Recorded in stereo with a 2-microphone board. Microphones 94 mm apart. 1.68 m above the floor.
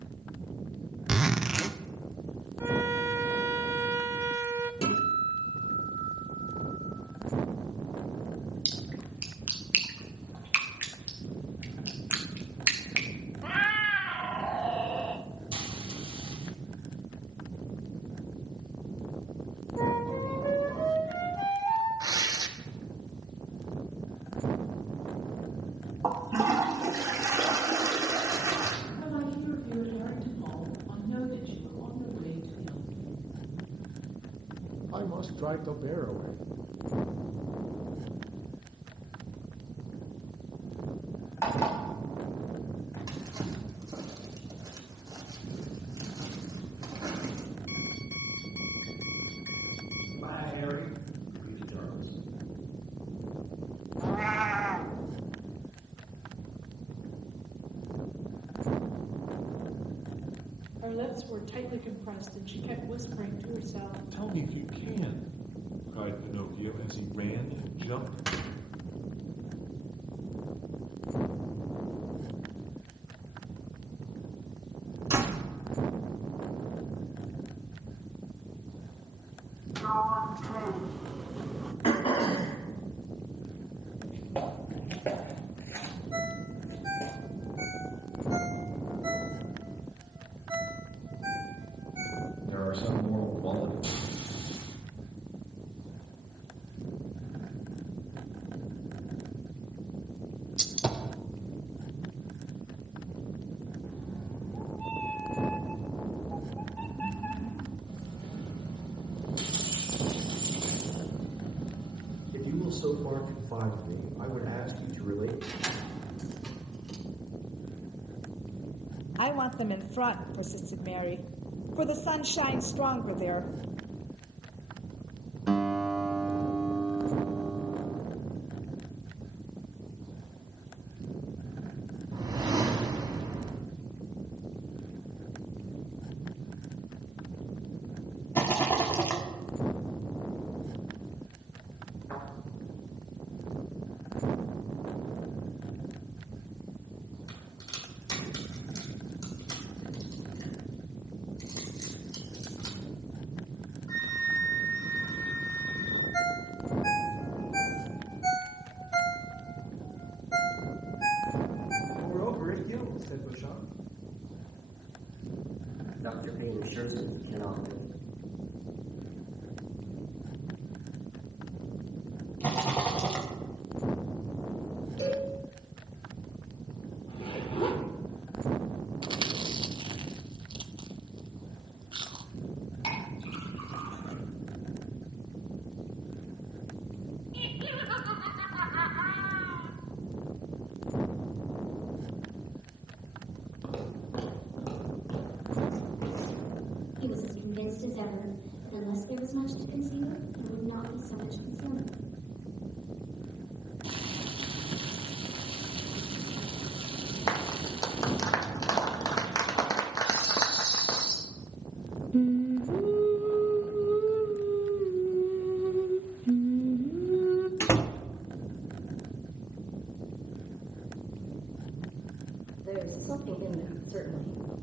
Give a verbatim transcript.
I must drive the bear away. Bye, Harry. Read the Jarvis. Her lips were tightly compressed, and she kept whispering to herself. Tell me if you can, cried Pinocchio as he ran and jumped. There are some moral qualities. If you will so far confide in me, I would ask you to relate. I want them in front, persisted Mary, for the sun shines stronger there. Moreover, it kills, said Beauchamp. Doctor Payne assures me he cannot live. He was as convinced as ever that unless there was much to conceal, there would not be so much concealment. There's something in that, certainly.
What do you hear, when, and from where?
1.1 s a zipper: 5° right (ahead or behind), 0.5 m
2.6 s a violin: 25° right (ahead or behind), 0.7 m
4.8 s a guitar: 75° left (ahead or behind), 6 m
8.7 s a splash: 15° right (ahead or behind), 1.5 m
13.4 s a cat meowing: 10° left (ahead or behind), 1.3 m
15.5 s frying: 60° right (ahead or behind), 1.4 m
19.8 s a flute: 45° left (ahead or behind), 3 m
22.0 s tearing paper: 40° right (ahead or behind), 1.0 m
26.0 s a toilet flushing: 35° right (ahead or behind), 1.9 m
28.9 s a woman speaking: 60° left (ahead or behind), 4.5 m
34.9 s a man speaking: 50° right (ahead or behind), 0.8 m
41.4 s an alarm clock: 30° left (ahead or behind), 7 m
43.1 s a drawer: 40° right (ahead or behind), 3 m
47.7 s an alarm clock: 30° right (ahead or behind), 3 m
50.1 s a man speaking: 40° left (ahead or behind), 8 m
54.0 s a cat meowing: 5° right (ahead or behind), 1.0 m
60.8 s a woman speaking: 80° right, 2.5 m
64.1 s a man speaking: 65° left (ahead or behind), 1.6 m
68.3 s snoring: 5° left (ahead or behind), 4 m
75.1 s a door slam: 30° right (ahead or behind), 2 m
79.8 s a sliding door: centre (ahead or behind), 0.7 m
81.8 s throat clearing: 70° left (ahead or behind), 2.5 m
84.0 s footsteps: 10° left (ahead or behind), 2.5 m; by 87.1 s 30° left (ahead or behind), 2 m
86.1 s a ringtone: 40° right (ahead or behind), 1.8 m
92.4 s a man speaking: 70° left (ahead or behind), 5.5 m
93.8 s frying: 65° left (ahead or behind), 5.5 m
100.6 s a gunshot: 10° right (ahead or behind), 0.8 m
103.8 s a cat meowing: 15° left (ahead or behind), 0.9 m
107.9 s keys jangling: 55° left (ahead or behind), 4 m
112.3 s a man speaking: 55° right (ahead or behind), 3 m
115.4 s keys jangling: 5° left (ahead or behind), 3.5 m
119.2 s a woman speaking: 80° left, 0.5 m
125.5 s a guitar: 5° right (ahead or behind), 0.6 m
132.1 s a whoosh: 45° right (ahead or behind), 3 m
138.3 s a rattle: 20° left (ahead or behind), 2 m
142.1 s a thud: 25° left (ahead or behind), 7.5 m
147.3 s a crack: 45° left (ahead or behind), 4 m
153.9 s a flute: 40° left (ahead or behind), 5.5 m
156.1 s a ringtone: 35° left (ahead or behind), 1.9 m
161.9 s a man speaking: 40° left (ahead or behind), 2 m
166.0 s a man speaking: 25° right (ahead or behind), 4 m
172.4 s a rattle: 15° left (ahead or behind), 2.5 m
175.0 s a cowbell: 45° left (ahead or behind), 6.5 m
177.1 s a zipper: 60° left (ahead or behind), 2 m
179.0 s chewing: 55° right (ahead or behind), 0.6 m
182.8 s a clink: 75° left (ahead or behind), 7.5 m
187.3 s laughter: 65° right (ahead or behind), 2.0 m
193.6 s footsteps: 10° left (ahead or behind), 2.5 m; by 196.5 s 40° left (ahead or behind), 5 m
197.0 s a woman speaking: 90° left, 8 m
203.8 s boiling: 65° right (ahead or behind), 1.0 m
207.3 s a clap: 40° left (ahead or behind), 1.3 m
210.1 s a rattle: 15° right (ahead or behind), 5.5 m
212.1 s singing: 15° right (ahead or behind), 0.6 m
217.6 s a door slam: 25° left (ahead or behind), 0.9 m
222.6 s a woman speaking: 15° left (ahead or behind), 5 m